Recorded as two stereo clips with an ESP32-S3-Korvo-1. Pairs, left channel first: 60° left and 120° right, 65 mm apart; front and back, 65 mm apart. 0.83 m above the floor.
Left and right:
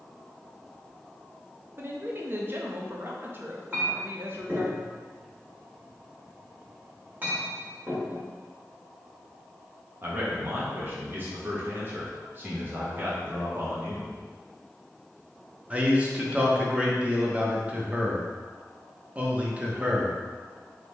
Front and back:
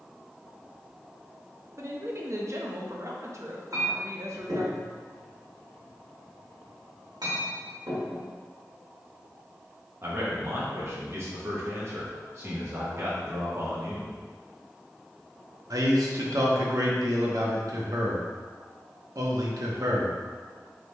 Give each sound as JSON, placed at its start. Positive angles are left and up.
{"t": 1.8, "sound": "a woman speaking", "azimuth_deg": -160, "distance_m": 0.7}
{"t": 3.7, "sound": "a clink", "azimuth_deg": 180, "distance_m": 1.7}
{"t": 10.0, "sound": "a man speaking", "azimuth_deg": -160, "distance_m": 1.3}
{"t": 15.7, "sound": "a man speaking", "azimuth_deg": 175, "distance_m": 0.9}